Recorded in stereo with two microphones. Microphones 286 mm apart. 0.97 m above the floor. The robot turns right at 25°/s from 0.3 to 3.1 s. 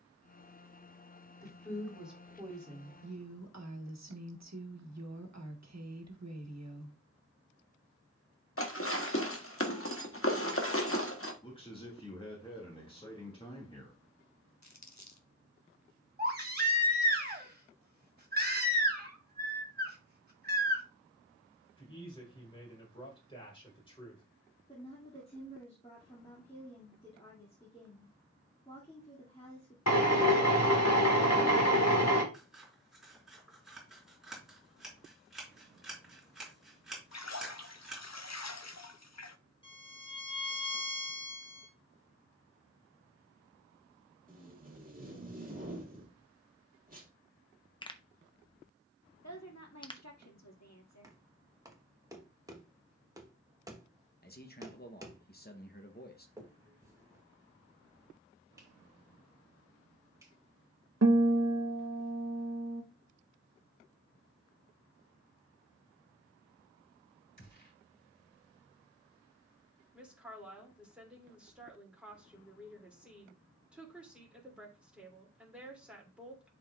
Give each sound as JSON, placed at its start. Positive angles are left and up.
{"t": 1.4, "sound": "a woman speaking", "azimuth_deg": 165, "distance_m": 2.5}
{"t": 3.0, "sound": "a woman speaking", "side_deg": -70, "distance_m": 1.4}
{"t": 8.6, "sound": "dishes clattering", "side_deg": 50, "distance_m": 1.1}
{"t": 11.4, "sound": "a man speaking", "side_deg": 20, "distance_m": 2.0}
{"t": 14.6, "sound": "crumpling", "side_deg": 70, "distance_m": 1.0}
{"t": 16.2, "sound": "a baby crying", "side_deg": -35, "distance_m": 1.8}
{"t": 21.8, "sound": "a man speaking", "side_deg": 20, "distance_m": 4.0}
{"t": 24.7, "sound": "a woman speaking", "side_deg": 20, "distance_m": 2.5}
{"t": 29.9, "sound": "a drill", "side_deg": 65, "distance_m": 1.6}
{"t": 32.3, "sound": "scissors", "side_deg": 0, "distance_m": 4.5}
{"t": 37.1, "sound": "a splash", "side_deg": 65, "distance_m": 0.6}
{"t": 39.6, "sound": "a violin", "side_deg": 20, "distance_m": 4.0}
{"t": 44.3, "sound": "tape being pulled", "side_deg": -30, "distance_m": 2.0}
{"t": 47.8, "sound": "a pop", "side_deg": 15, "distance_m": 0.8}
{"t": 49.2, "sound": "a woman speaking", "side_deg": 65, "distance_m": 2.0}
{"t": 51.0, "sound": "knocking", "side_deg": -10, "distance_m": 1.1}
{"t": 54.2, "sound": "a man speaking", "side_deg": 35, "distance_m": 0.8}
{"t": 56.4, "sound": "a finger snap", "side_deg": -10, "distance_m": 2.0}
{"t": 61.0, "sound": "a guitar", "side_deg": -60, "distance_m": 1.0}
{"t": 67.4, "sound": "a gunshot", "side_deg": 40, "distance_m": 4.0}
{"t": 69.9, "sound": "a woman speaking", "side_deg": -5, "distance_m": 2.5}